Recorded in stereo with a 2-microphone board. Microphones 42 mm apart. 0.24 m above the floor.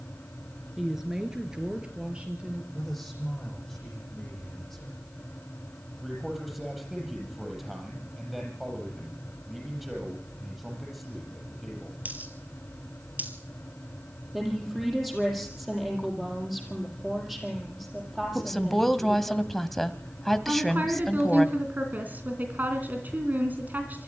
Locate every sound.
0.8 s a woman speaking: 5° right (ahead or behind), 3 m; by 2.6 s 30° right (ahead or behind), 5 m
2.7 s a man speaking: 5° left (ahead or behind), 9 m
6.0 s a man speaking: 5° right (ahead or behind), 8 m
12.1 s a dropped coin: 40° right (ahead or behind), 2.5 m
14.3 s a woman speaking: 5° right (ahead or behind), 7 m
18.4 s a woman speaking: 5° left (ahead or behind), 1.4 m
20.5 s a woman speaking: 45° right (ahead or behind), 3 m